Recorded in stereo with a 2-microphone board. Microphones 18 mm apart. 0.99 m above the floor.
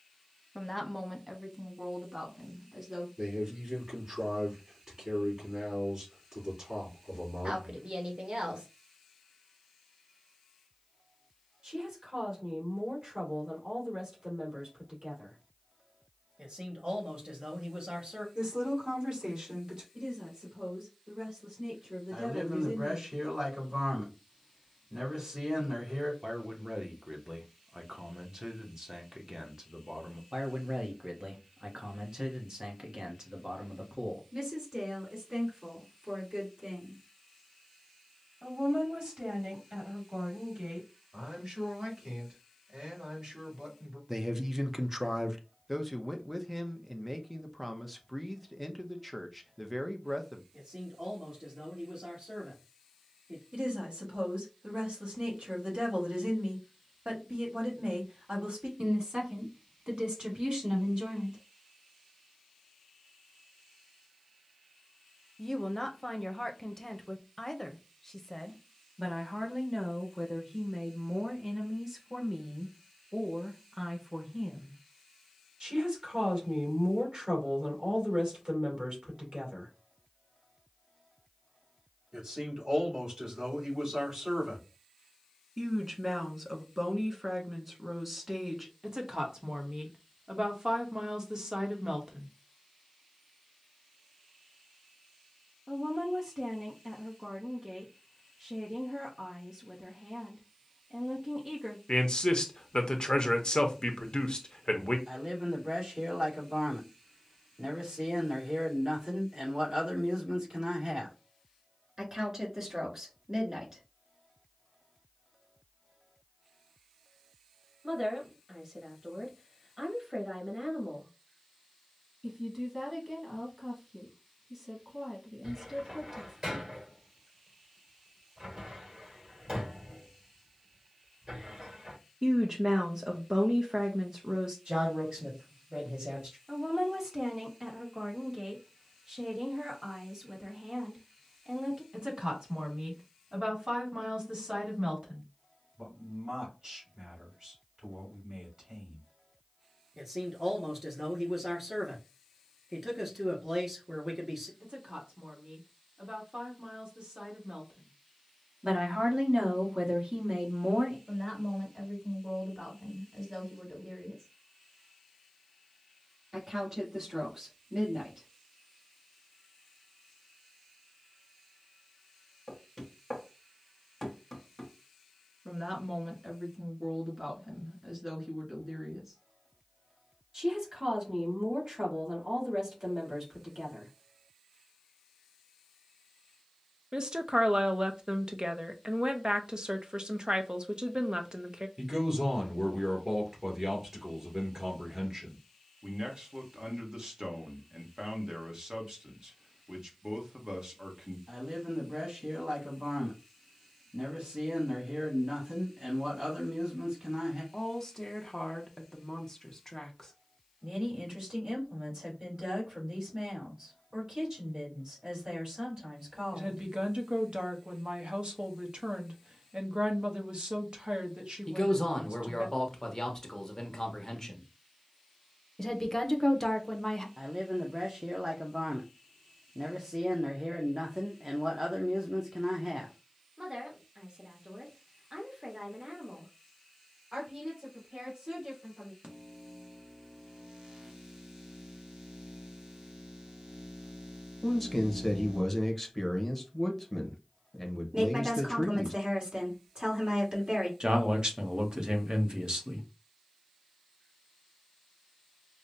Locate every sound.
0.6 s a woman speaking: 10° left (ahead or behind), 0.7 m; by 3.1 s 30° right (ahead or behind), 1.8 m
3.2 s a man speaking: 40° right (ahead or behind), 3 m
7.4 s a woman speaking: 65° right (ahead or behind), 1.2 m
11.6 s a woman speaking: 60° right (ahead or behind), 2.5 m
16.4 s a man speaking: 70° right (ahead or behind), 1.5 m
18.4 s a woman speaking: 60° right (ahead or behind), 1.9 m
19.9 s a woman speaking: 60° right (ahead or behind), 2.5 m
22.1 s a man speaking: 50° right (ahead or behind), 3 m
26.2 s a man speaking: 40° right (ahead or behind), 0.8 m
30.3 s a man speaking: 40° right (ahead or behind), 0.9 m
34.3 s a woman speaking: 60° right (ahead or behind), 3.5 m
38.4 s a woman speaking: 65° right (ahead or behind), 2.5 m
41.1 s a man speaking: 60° right (ahead or behind), 2 m
44.1 s a man speaking: 20° right (ahead or behind), 0.6 m
45.7 s a man speaking: centre (ahead or behind), 0.6 m
50.5 s a man speaking: 55° right (ahead or behind), 1.7 m
53.5 s a woman speaking: 80° right, 1.5 m
58.8 s a woman speaking: 70° right (ahead or behind), 2.5 m
65.4 s a woman speaking: 15° left (ahead or behind), 0.6 m
69.0 s a woman speaking: 20° right (ahead or behind), 1.0 m
75.6 s a woman speaking: 60° right (ahead or behind), 2.5 m
82.1 s a man speaking: 50° right (ahead or behind), 3 m
85.6 s a woman speaking: 25° right (ahead or behind), 1.5 m
88.8 s a woman speaking: 35° right (ahead or behind), 0.9 m
95.7 s a woman speaking: 25° right (ahead or behind), 0.7 m
101.9 s a man speaking: 50° left (ahead or behind), 0.7 m
105.1 s a man speaking: 55° right (ahead or behind), 2 m
112.0 s a woman speaking: 35° right (ahead or behind), 2.5 m
117.8 s a woman speaking: 35° right (ahead or behind), 1.6 m
122.2 s a woman speaking: 25° right (ahead or behind), 1.5 m
125.4 s a cupboard door: 55° right (ahead or behind), 3 m
132.2 s a woman speaking: 25° right (ahead or behind), 0.6 m
134.7 s a man speaking: 75° right (ahead or behind), 1.8 m
136.5 s a woman speaking: 25° right (ahead or behind), 1.2 m
141.9 s a woman speaking: 70° right (ahead or behind), 2.5 m
145.8 s a man speaking: 45° right (ahead or behind), 3 m
150.0 s a man speaking: 25° right (ahead or behind), 1.7 m
154.6 s a woman speaking: 70° right (ahead or behind), 1.4 m
158.6 s a woman speaking: 70° right (ahead or behind), 1.3 m
161.1 s a woman speaking: centre (ahead or behind), 1.5 m
166.3 s a woman speaking: 50° right (ahead or behind), 2 m
172.5 s knocking: 5° left (ahead or behind), 1.0 m
175.4 s a woman speaking: 25° right (ahead or behind), 1.9 m
180.3 s a woman speaking: 45° right (ahead or behind), 2.5 m
186.9 s a woman speaking: 45° right (ahead or behind), 0.5 m
191.8 s a man speaking: 30° right (ahead or behind), 2.5 m
195.8 s a man speaking: 40° right (ahead or behind), 1.1 m
201.3 s a man speaking: 55° right (ahead or behind), 1.5 m
207.5 s a woman speaking: 20° left (ahead or behind), 0.7 m
210.6 s a woman speaking: 55° right (ahead or behind), 3.5 m
216.3 s a woman speaking: 65° right (ahead or behind), 0.8 m
221.5 s a man speaking: 30° left (ahead or behind), 1.0 m
225.6 s a woman speaking: 20° left (ahead or behind), 0.7 m
227.2 s a man speaking: 35° right (ahead or behind), 0.5 m
233.4 s a woman speaking: 50° right (ahead or behind), 1.2 m
237.1 s a woman speaking: 55° right (ahead or behind), 2 m
239.0 s a microwave: 70° right (ahead or behind), 0.9 m
244.4 s a man speaking: 5° left (ahead or behind), 0.9 m
247.9 s a woman speaking: 60° right (ahead or behind), 1.7 m
250.8 s a man speaking: 55° right (ahead or behind), 0.9 m